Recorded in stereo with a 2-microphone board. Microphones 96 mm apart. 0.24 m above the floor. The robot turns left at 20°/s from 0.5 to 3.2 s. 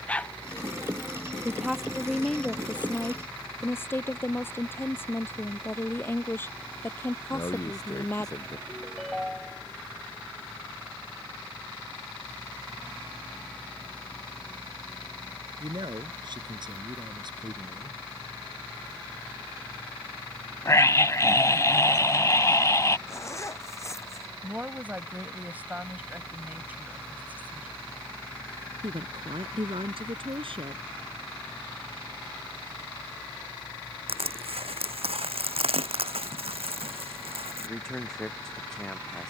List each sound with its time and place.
0.1 s a dog barking: 15° left (ahead or behind)
1.4 s a woman speaking: 170° right; by 8.3 s 155° left
7.3 s a man speaking: 40° left (ahead or behind)
8.7 s a ringtone: 5° right (ahead or behind)
15.6 s a man speaking: 50° right (ahead or behind)
20.6 s a scream: 30° left (ahead or behind)
23.1 s a zipper: 30° left (ahead or behind)
24.4 s a woman speaking: 20° right (ahead or behind)
28.8 s a woman speaking: 65° right (ahead or behind)
34.1 s crushing: 85° right
37.6 s a man speaking: 5° left (ahead or behind)